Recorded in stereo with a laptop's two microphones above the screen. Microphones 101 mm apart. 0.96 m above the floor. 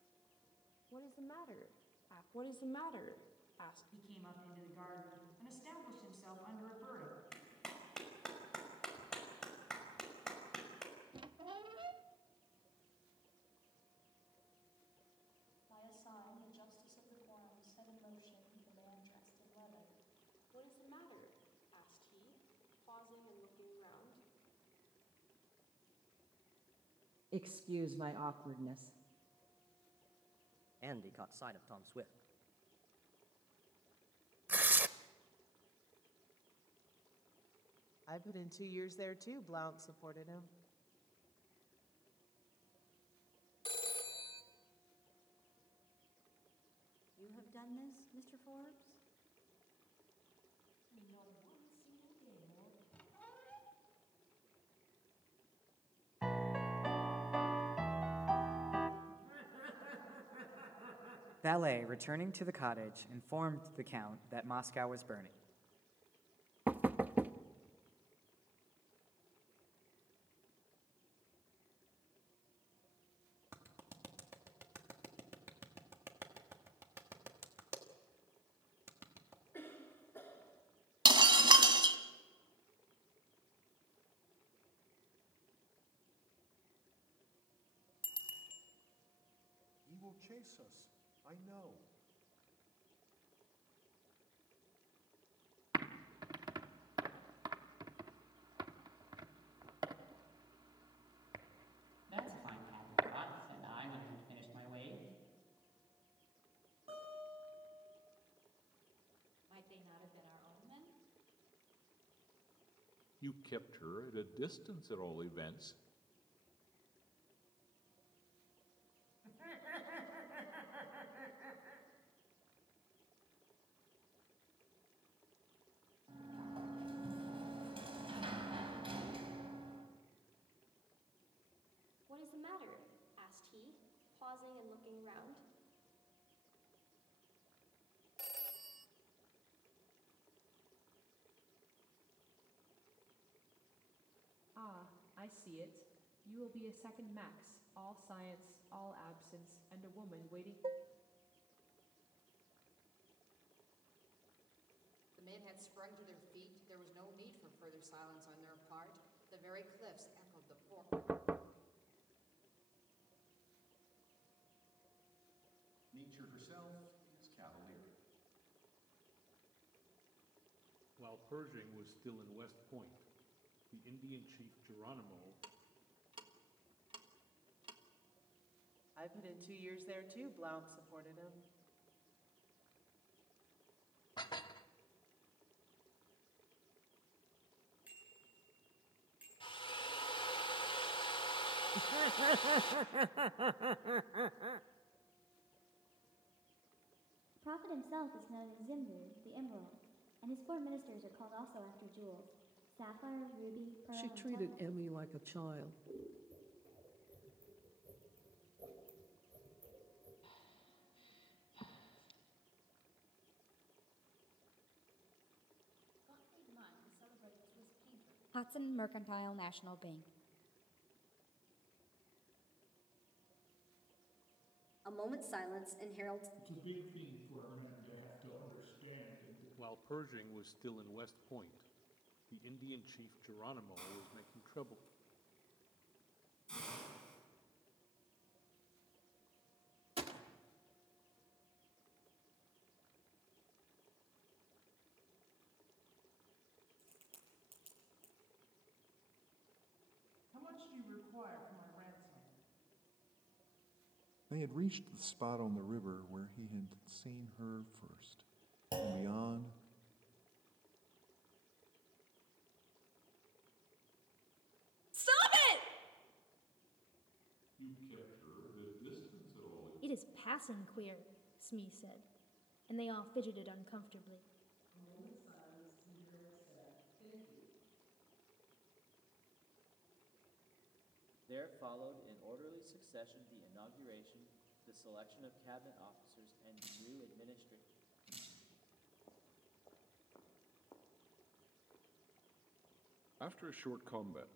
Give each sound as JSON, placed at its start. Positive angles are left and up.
{"t": 0.9, "sound": "a woman speaking", "side_deg": 40, "distance_m": 0.6}
{"t": 2.3, "sound": "a woman speaking", "side_deg": 50, "distance_m": 1.4}
{"t": 3.9, "sound": "a woman speaking", "side_deg": 0, "distance_m": 7.5}
{"t": 7.3, "sound": "a clap", "side_deg": 5, "distance_m": 5.5}
{"t": 11.1, "sound": "a squeak", "side_deg": -55, "distance_m": 0.6}
{"t": 15.7, "sound": "a woman speaking", "side_deg": 45, "distance_m": 7.0}
{"t": 20.5, "sound": "a woman speaking", "side_deg": 60, "distance_m": 3.0}
{"t": 27.3, "sound": "a woman speaking", "side_deg": -60, "distance_m": 0.7}
{"t": 30.8, "sound": "a man speaking", "side_deg": -25, "distance_m": 0.6}
{"t": 34.5, "sound": "tearing paper", "side_deg": -20, "distance_m": 0.8}
{"t": 38.1, "sound": "a woman speaking", "side_deg": 35, "distance_m": 0.5}
{"t": 43.6, "sound": "a phone ringing", "side_deg": 75, "distance_m": 2.0}
{"t": 47.2, "sound": "a woman speaking", "side_deg": 25, "distance_m": 1.6}
{"t": 50.9, "sound": "a woman speaking", "side_deg": 80, "distance_m": 5.5}
{"t": 52.9, "sound": "a squeak", "side_deg": 15, "distance_m": 2.5}
{"t": 56.2, "sound": "a piano", "side_deg": -5, "distance_m": 2.0}
{"t": 59.1, "sound": "laughter", "side_deg": -70, "distance_m": 9.5}
{"t": 61.4, "sound": "a man speaking", "side_deg": -25, "distance_m": 0.6}
{"t": 66.7, "sound": "knocking", "side_deg": -20, "distance_m": 0.8}
{"t": 73.5, "sound": "a clap", "side_deg": -25, "distance_m": 1.4}
{"t": 79.5, "sound": "a cough", "side_deg": 20, "distance_m": 3.0}
{"t": 81.0, "sound": "breaking glass", "side_deg": -55, "distance_m": 1.8}
{"t": 88.0, "sound": "a bicycle bell", "side_deg": 60, "distance_m": 5.5}
{"t": 89.9, "sound": "a man speaking", "side_deg": -30, "distance_m": 1.3}
{"t": 95.7, "sound": "typing on a keyboard", "side_deg": -45, "distance_m": 0.8}
{"t": 102.1, "sound": "a man speaking", "side_deg": -65, "distance_m": 8.5}
{"t": 106.9, "sound": "a guitar", "side_deg": -75, "distance_m": 5.5}
{"t": 109.5, "sound": "a woman speaking", "side_deg": -80, "distance_m": 3.0}
{"t": 113.2, "sound": "a man speaking", "side_deg": 45, "distance_m": 0.8}
{"t": 119.2, "sound": "laughter", "side_deg": -20, "distance_m": 8.5}
{"t": 126.1, "sound": "a sliding door", "side_deg": -65, "distance_m": 3.5}
{"t": 132.1, "sound": "a woman speaking", "side_deg": -75, "distance_m": 3.0}
{"t": 138.2, "sound": "a phone ringing", "side_deg": 0, "distance_m": 0.7}
{"t": 144.6, "sound": "a woman speaking", "side_deg": -20, "distance_m": 1.2}
{"t": 150.6, "sound": "dishes clattering", "side_deg": -70, "distance_m": 0.5}
{"t": 155.2, "sound": "a woman speaking", "side_deg": -45, "distance_m": 3.0}
{"t": 160.9, "sound": "knocking", "side_deg": -20, "distance_m": 0.6}
{"t": 165.9, "sound": "a man speaking", "side_deg": -50, "distance_m": 6.0}
{"t": 171.0, "sound": "a man speaking", "side_deg": -35, "distance_m": 1.4}
{"t": 175.4, "sound": "ticking", "side_deg": -60, "distance_m": 1.5}
{"t": 179.0, "sound": "a woman speaking", "side_deg": -15, "distance_m": 1.7}
{"t": 184.2, "sound": "dishes clattering", "side_deg": 50, "distance_m": 1.1}
{"t": 187.9, "sound": "a bicycle bell", "side_deg": -15, "distance_m": 9.5}
{"t": 189.4, "sound": "a drill", "side_deg": 60, "distance_m": 3.0}
{"t": 191.8, "sound": "laughter", "side_deg": -65, "distance_m": 0.6}
{"t": 197.4, "sound": "a woman speaking", "side_deg": -50, "distance_m": 1.8}
{"t": 203.9, "sound": "a woman speaking", "side_deg": -25, "distance_m": 0.9}
{"t": 205.9, "sound": "scissors", "side_deg": -60, "distance_m": 4.5}
{"t": 210.2, "sound": "breathing", "side_deg": 70, "distance_m": 2.5}
{"t": 216.1, "sound": "a woman speaking", "side_deg": -55, "distance_m": 6.0}
{"t": 218.3, "sound": "a woman speaking", "side_deg": 60, "distance_m": 0.6}
{"t": 224.8, "sound": "a woman speaking", "side_deg": 0, "distance_m": 3.0}
{"t": 226.4, "sound": "a man speaking", "side_deg": 70, "distance_m": 9.0}
{"t": 229.6, "sound": "a man speaking", "side_deg": 40, "distance_m": 0.9}
{"t": 233.8, "sound": "a hiss", "side_deg": 5, "distance_m": 8.5}
{"t": 240.0, "sound": "a gunshot", "side_deg": -80, "distance_m": 1.7}
{"t": 246.8, "sound": "a crack", "side_deg": -70, "distance_m": 8.5}
{"t": 250.3, "sound": "a woman speaking", "side_deg": -85, "distance_m": 6.0}
{"t": 254.3, "sound": "a man speaking", "side_deg": -60, "distance_m": 0.8}
{"t": 258.7, "sound": "a clunk", "side_deg": -55, "distance_m": 4.5}
{"t": 264.9, "sound": "a shout", "side_deg": -55, "distance_m": 1.3}
{"t": 267.6, "sound": "a man speaking", "side_deg": 55, "distance_m": 9.0}
{"t": 269.8, "sound": "a woman speaking", "side_deg": 65, "distance_m": 1.1}
{"t": 274.7, "sound": "a woman speaking", "side_deg": 65, "distance_m": 9.5}
{"t": 281.3, "sound": "a man speaking", "side_deg": -50, "distance_m": 2.0}
{"t": 286.6, "sound": "dripping", "side_deg": -80, "distance_m": 6.0}
{"t": 288.7, "sound": "footsteps", "side_deg": 40, "distance_m": 4.0}
{"t": 293.2, "sound": "a man speaking", "side_deg": -20, "distance_m": 0.8}